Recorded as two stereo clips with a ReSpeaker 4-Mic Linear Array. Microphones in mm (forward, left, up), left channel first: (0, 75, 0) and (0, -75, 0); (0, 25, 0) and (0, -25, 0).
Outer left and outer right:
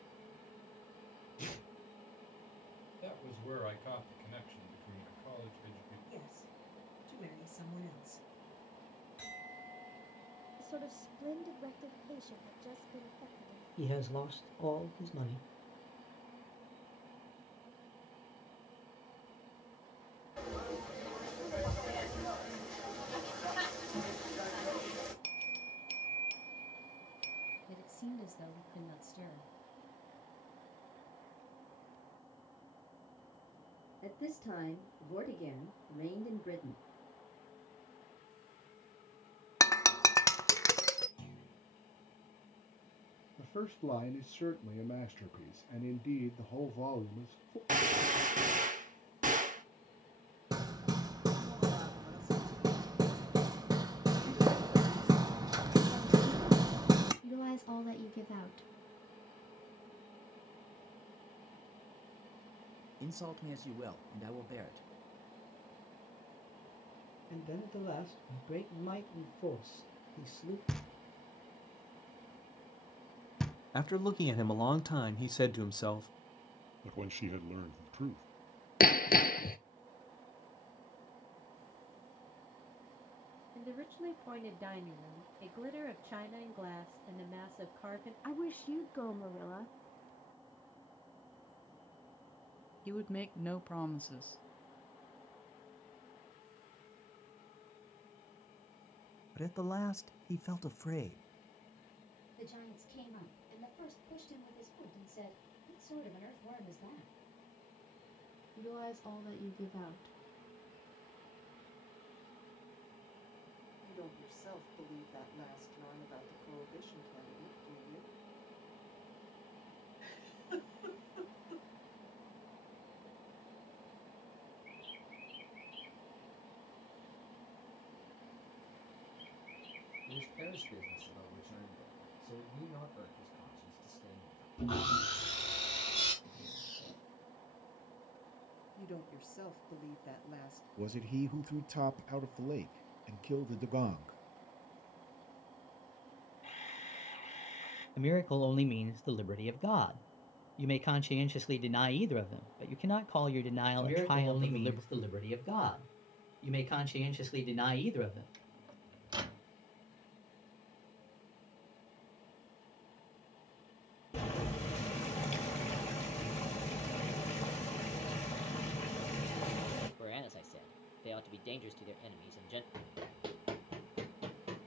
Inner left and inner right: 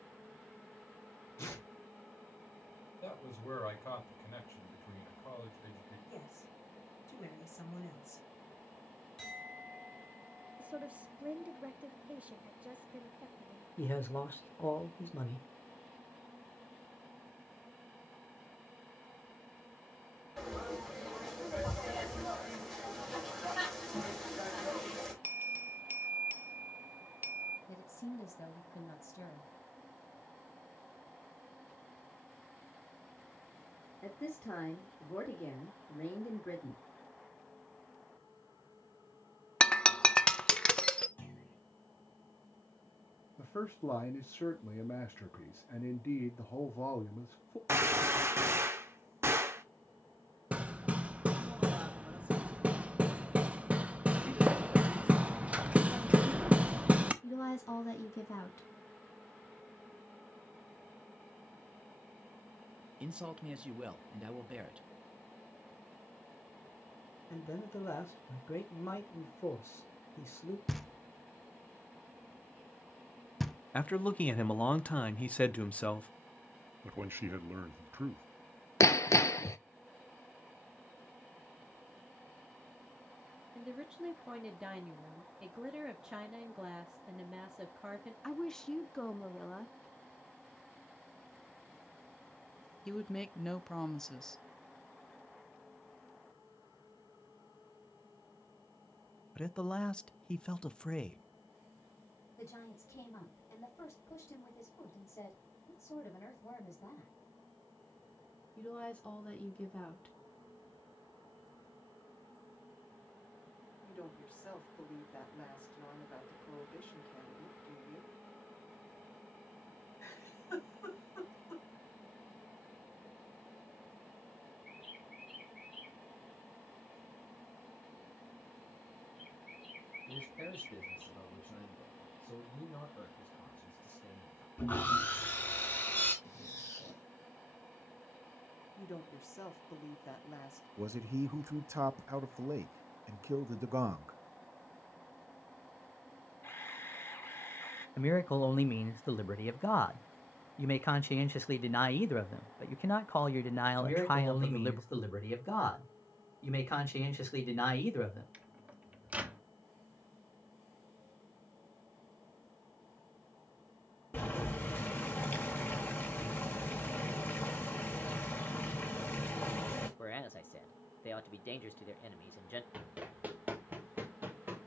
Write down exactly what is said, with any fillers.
That was where I caught the connection between a college education. Yes, to marry someone else. A sort of splendid rectification had just been effected. He has lost all his money. Yet it seemed as though he could not stir. At this time, Vortigern reigned in Britain. The first line is certainly a masterpiece, and indeed the whole volume is full. Realize all that you give out. Insult me as you will, and I will bear it. And then at the last, with great might and force, he slew. After looking at him a long time, he said to himself, but when she had learned the truth. In the richly appointed dining room, a glitter of china and glass and a mass of carved. I wish you'd go, Marilla. He would make no promises. But at the last, he felt afraid. The giants came up, and the first pushed him with his foot and said, what sort of an earthworm is that? Utilize all that you give out. You don't yourself believe that last line about the Prohibition candidate, do you? It is Paris business about which I am going, so it need not irk his conscience to stay near. You don't yourself believe that last. Was it he who threw Top out of the lake and killed the Dagong? A miracle only means the liberty of God. You may conscientiously deny either of them, but you cannot call your denial a, a triumph of the, liber- the liberty of God. You may conscientiously deny either of them. Whereas, I said, they ought to be dangerous to their enemies and gentle.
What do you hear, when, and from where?
1.4 s tearing paper: 65° left (ahead or behind), 4.5 m
3.0 s a man speaking: 70° left (ahead or behind), 5.5 m
6.1 s a woman speaking: 85° left, 4 m
9.2 s a clink: 10° left (ahead or behind), 3.5 m
10.6 s a woman speaking: 25° right (ahead or behind), 0.9 m
13.8 s a man speaking: 45° left (ahead or behind), 1.3 m
20.4 s frying: 5° left (ahead or behind), 3.5 m
25.2 s a bell: 40° right (ahead or behind), 0.6 m
27.7 s a woman speaking: 75° left (ahead or behind), 2.5 m
34.0 s a woman speaking: 50° left (ahead or behind), 2 m
39.6 s breaking glass: 20° left (ahead or behind), 0.5 m
41.2 s a clunk: 30° left (ahead or behind), 4 m
43.4 s a man speaking: 55° left (ahead or behind), 0.9 m
47.7 s a gunshot: 60° right (ahead or behind), 0.9 m
50.5 s hammering: 25° right (ahead or behind), 0.6 m
57.2 s a woman speaking: 70° left (ahead or behind), 1.6 m
63.0 s a man speaking: 20° right (ahead or behind), 0.8 m
67.3 s a man speaking: 60° left (ahead or behind), 1.4 m
70.7 s knocking: 5° left (ahead or behind), 0.5 m
73.7 s a man speaking: 30° left (ahead or behind), 0.6 m
76.8 s a man speaking: 45° right (ahead or behind), 0.6 m
78.8 s hammering: 75° left (ahead or behind), 0.5 m
83.5 s a woman speaking: 15° right (ahead or behind), 0.9 m
88.2 s a woman speaking: 10° left (ahead or behind), 0.7 m
92.8 s a woman speaking: 10° left (ahead or behind), 0.6 m
99.3 s a man speaking: 20° left (ahead or behind), 0.5 m
102.4 s a woman speaking: 80° left, 4 m
108.6 s a woman speaking: 25° left (ahead or behind), 1.2 m
113.8 s a woman speaking: 25° left (ahead or behind), 3.5 m
120.0 s a giggle: 65° left (ahead or behind), 5.5 m
124.7 s a bird: centre (ahead or behind), 2 m
130.1 s a man speaking: 35° left (ahead or behind), 1.7 m
134.6 s sawing: 45° left (ahead or behind), 3 m
136.2 s a squeak: 70° left (ahead or behind), 3.5 m
138.8 s a woman speaking: 70° left (ahead or behind), 1.2 m
140.8 s a man speaking: 65° right (ahead or behind), 0.6 m
146.4 s a camera shutter: 50° left (ahead or behind), 1.0 m
148.0 s a man speaking: 50° left (ahead or behind), 0.6 m
153.8 s a man speaking: 55° left (ahead or behind), 2 m
158.3 s a microwave: 30° right (ahead or behind), 1.0 m
164.1 s boiling: 45° left (ahead or behind), 1.9 m
170.0 s a man speaking: 45° left (ahead or behind), 0.8 m
172.7 s running footsteps: 25° right (ahead or behind), 2.0 m; by 174.7 s 45° right (ahead or behind), 2 m